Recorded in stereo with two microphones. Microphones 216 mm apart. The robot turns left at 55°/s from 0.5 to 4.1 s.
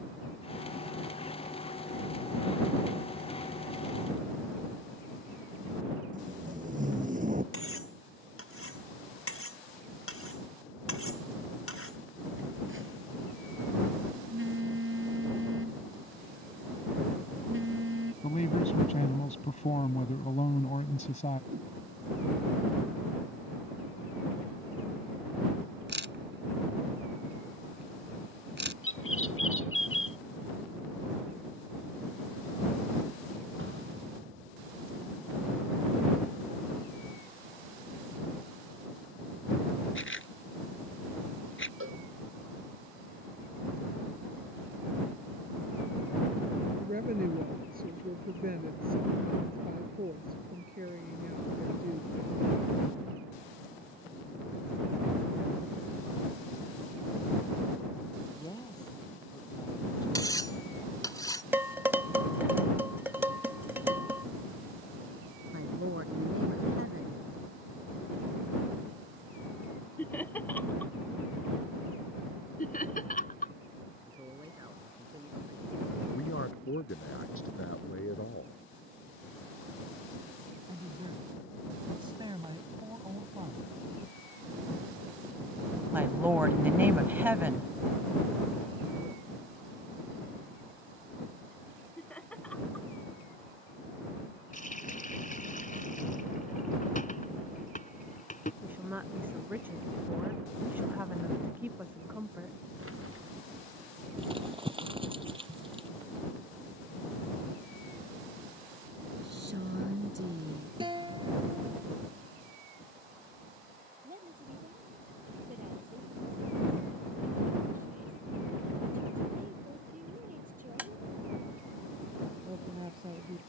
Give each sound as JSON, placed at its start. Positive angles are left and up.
{"t": 6.1, "sound": "tape being pulled", "side_deg": -35}
{"t": 7.5, "sound": "cutlery clinking", "side_deg": 85}
{"t": 12.3, "sound": "a phone buzzing", "side_deg": -70}
{"t": 18.2, "sound": "a man speaking", "side_deg": 35}
{"t": 21.5, "sound": "a whoosh", "side_deg": -75}
{"t": 25.9, "sound": "a camera shutter", "side_deg": -55}
{"t": 28.8, "sound": "a bird", "side_deg": 75}
{"t": 33.6, "sound": "an explosion", "side_deg": -65}
{"t": 40.0, "sound": "a camera shutter", "side_deg": 70}
{"t": 41.8, "sound": "a cowbell", "side_deg": -70}
{"t": 46.8, "sound": "a woman speaking", "side_deg": -45}
{"t": 58.4, "sound": "a woman speaking", "side_deg": 20}
{"t": 60.1, "sound": "cutlery clinking", "side_deg": 15}
{"t": 61.5, "sound": "dishes clattering", "side_deg": -10}
{"t": 65.5, "sound": "a woman speaking", "side_deg": -80}
{"t": 70.0, "sound": "laughter", "side_deg": 10}
{"t": 72.6, "sound": "laughter", "side_deg": 40}
{"t": 74.0, "sound": "a man speaking", "side_deg": -20}
{"t": 76.1, "sound": "a man speaking", "side_deg": 80}
{"t": 80.7, "sound": "a man speaking", "side_deg": -25}
{"t": 85.9, "sound": "a woman speaking", "side_deg": -10}
{"t": 92.0, "sound": "laughter", "side_deg": 5}
{"t": 94.5, "sound": "a running tap", "side_deg": 40}
{"t": 98.6, "sound": "a woman speaking", "side_deg": -10}
{"t": 102.8, "sound": "keys jangling", "side_deg": -85}
{"t": 104.2, "sound": "crumpling", "side_deg": -25}
{"t": 109.2, "sound": "a woman speaking", "side_deg": -60}
{"t": 110.8, "sound": "a guitar", "side_deg": -25}
{"t": 114.0, "sound": "a woman speaking", "side_deg": -40}
{"t": 120.8, "sound": "tapping", "side_deg": -5}
{"t": 122.4, "sound": "a woman speaking", "side_deg": -20}